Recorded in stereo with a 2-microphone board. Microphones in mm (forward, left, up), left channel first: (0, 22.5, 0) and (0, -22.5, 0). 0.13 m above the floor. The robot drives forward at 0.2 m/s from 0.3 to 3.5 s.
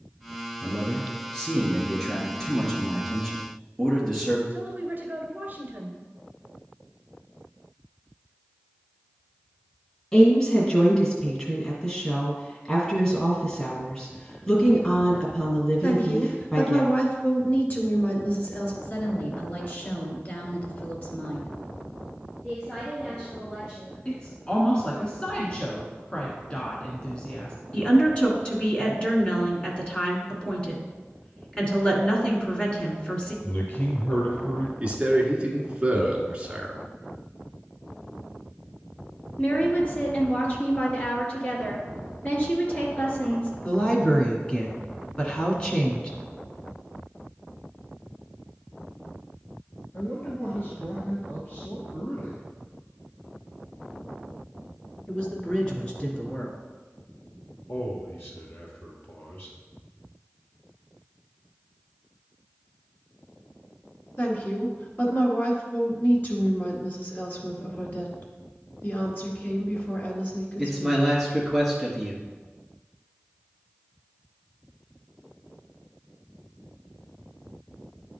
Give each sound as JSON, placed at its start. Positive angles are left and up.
{"t": 0.6, "sound": "a man speaking", "side_deg": 10, "distance_m": 1.8}
{"t": 4.5, "sound": "a woman speaking", "side_deg": -40, "distance_m": 1.7}
{"t": 10.1, "sound": "a woman speaking", "side_deg": 20, "distance_m": 1.8}
{"t": 15.8, "sound": "a woman speaking", "side_deg": 45, "distance_m": 2.0}
{"t": 18.8, "sound": "a woman speaking", "side_deg": 40, "distance_m": 1.8}
{"t": 22.4, "sound": "a woman speaking", "side_deg": 10, "distance_m": 2.5}
{"t": 24.1, "sound": "a woman speaking", "side_deg": 20, "distance_m": 1.4}
{"t": 27.7, "sound": "a woman speaking", "side_deg": 25, "distance_m": 1.7}
{"t": 33.4, "sound": "a man speaking", "side_deg": 40, "distance_m": 2.0}
{"t": 34.8, "sound": "a man speaking", "side_deg": -25, "distance_m": 1.5}
{"t": 39.4, "sound": "a woman speaking", "side_deg": 30, "distance_m": 1.9}
{"t": 43.6, "sound": "a woman speaking", "side_deg": 25, "distance_m": 1.4}
{"t": 49.9, "sound": "a man speaking", "side_deg": 45, "distance_m": 1.7}
{"t": 55.1, "sound": "a man speaking", "side_deg": 25, "distance_m": 1.8}
{"t": 57.7, "sound": "a man speaking", "side_deg": 55, "distance_m": 2.0}
{"t": 64.2, "sound": "a woman speaking", "side_deg": 45, "distance_m": 1.8}
{"t": 70.6, "sound": "a man speaking", "side_deg": 0, "distance_m": 1.9}